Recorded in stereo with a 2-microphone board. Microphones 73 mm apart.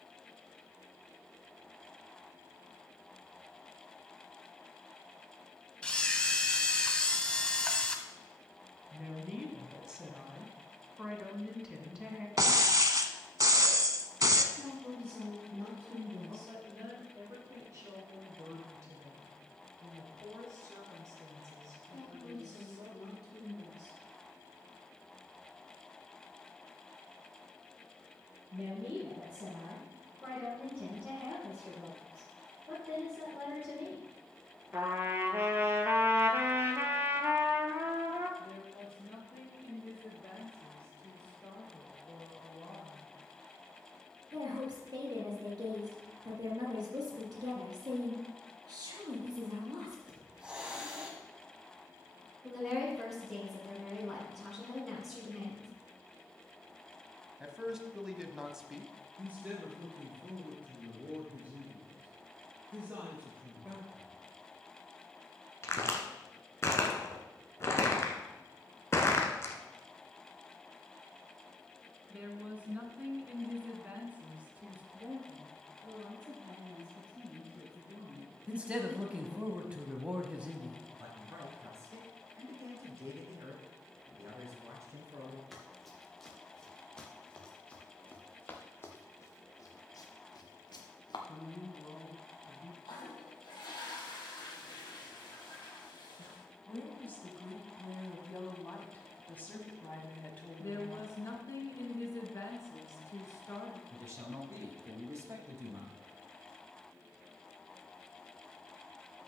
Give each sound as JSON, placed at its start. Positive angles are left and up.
{"t": 5.8, "sound": "a camera shutter", "side_deg": 15, "distance_m": 0.8}
{"t": 8.9, "sound": "a woman speaking", "side_deg": -10, "distance_m": 1.5}
{"t": 12.4, "sound": "breaking glass", "side_deg": -55, "distance_m": 0.7}
{"t": 14.5, "sound": "a woman speaking", "side_deg": -35, "distance_m": 3.0}
{"t": 16.3, "sound": "a woman speaking", "side_deg": -50, "distance_m": 3.0}
{"t": 21.9, "sound": "a woman speaking", "side_deg": 60, "distance_m": 3.0}
{"t": 28.5, "sound": "a woman speaking", "side_deg": -25, "distance_m": 3.5}
{"t": 34.7, "sound": "a trumpet", "side_deg": -35, "distance_m": 1.0}
{"t": 38.4, "sound": "a woman speaking", "side_deg": 20, "distance_m": 4.0}
{"t": 44.3, "sound": "a woman speaking", "side_deg": -70, "distance_m": 3.0}
{"t": 50.1, "sound": "a hiss", "side_deg": -15, "distance_m": 1.6}
{"t": 52.4, "sound": "a woman speaking", "side_deg": -5, "distance_m": 5.0}
{"t": 57.4, "sound": "a man speaking", "side_deg": -10, "distance_m": 1.0}
{"t": 59.2, "sound": "a man speaking", "side_deg": -20, "distance_m": 3.5}
{"t": 65.6, "sound": "a crack", "side_deg": 40, "distance_m": 1.2}
{"t": 72.1, "sound": "a woman speaking", "side_deg": -20, "distance_m": 1.7}
{"t": 74.9, "sound": "a woman speaking", "side_deg": -30, "distance_m": 4.5}
{"t": 78.5, "sound": "a man speaking", "side_deg": -15, "distance_m": 1.0}
{"t": 80.9, "sound": "a man speaking", "side_deg": -45, "distance_m": 2.5}
{"t": 85.5, "sound": "running footsteps", "side_deg": 0, "distance_m": 3.0}
{"t": 91.3, "sound": "a man speaking", "side_deg": 40, "distance_m": 1.2}
{"t": 92.9, "sound": "a toilet flushing", "side_deg": 75, "distance_m": 2.0}
{"t": 96.7, "sound": "a woman speaking", "side_deg": 25, "distance_m": 1.3}
{"t": 100.6, "sound": "a woman speaking", "side_deg": 45, "distance_m": 1.8}
{"t": 103.9, "sound": "a man speaking", "side_deg": -40, "distance_m": 1.4}